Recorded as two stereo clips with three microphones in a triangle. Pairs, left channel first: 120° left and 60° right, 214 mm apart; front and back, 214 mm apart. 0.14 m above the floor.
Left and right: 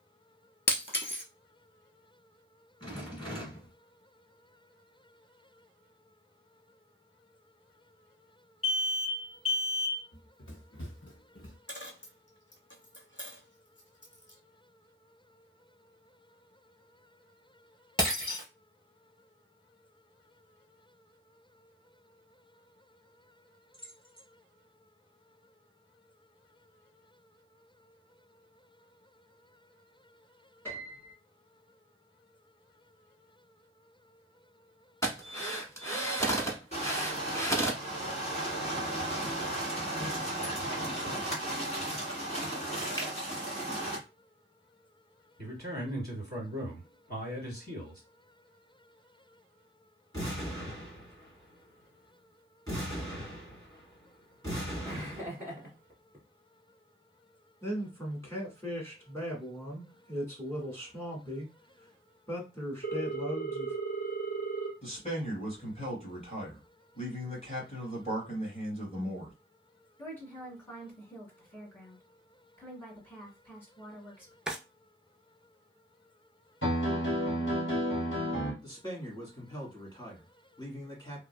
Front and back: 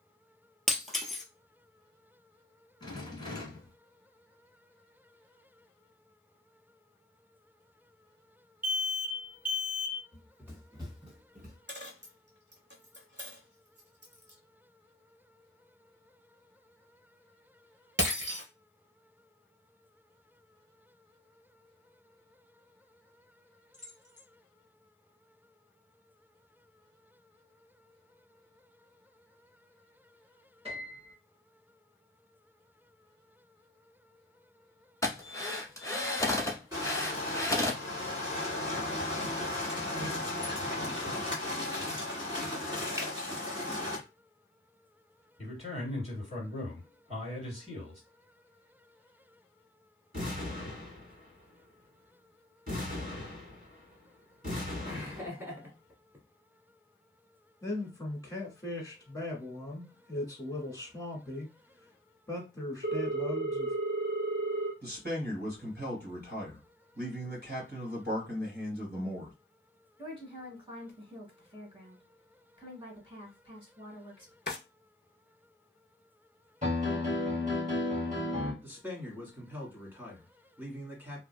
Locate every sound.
0.7 s breaking glass: 90° left, 0.7 m
2.8 s a rattle: 60° left, 1.5 m
8.6 s an alarm: 45° right, 0.9 m
10.1 s running footsteps: 90° left, 1.0 m; by 11.6 s 140° left, 0.8 m
11.7 s a dropped coin: 145° left, 1.2 m
18.0 s breaking glass: 175° right, 1.8 m
23.7 s keys jangling: 170° left, 0.9 m
30.6 s a piano: 170° right, 1.8 m
35.0 s a drill: 60° left, 0.9 m
36.7 s crushing: 130° left, 1.8 m
43.0 s a finger snap: 140° left, 0.8 m
45.4 s a man speaking: 135° left, 2 m
50.1 s an explosion: 175° right, 2 m
54.9 s laughter: 120° right, 1.1 m
57.6 s a man speaking: 55° left, 1.1 m
62.8 s a ringtone: 150° left, 1.6 m
64.8 s a man speaking: 170° left, 2.0 m
70.0 s a woman speaking: 175° right, 1.6 m
74.5 s a drawer: 25° left, 0.5 m
76.6 s a piano: 130° left, 1.7 m
78.6 s a man speaking: 120° left, 1.2 m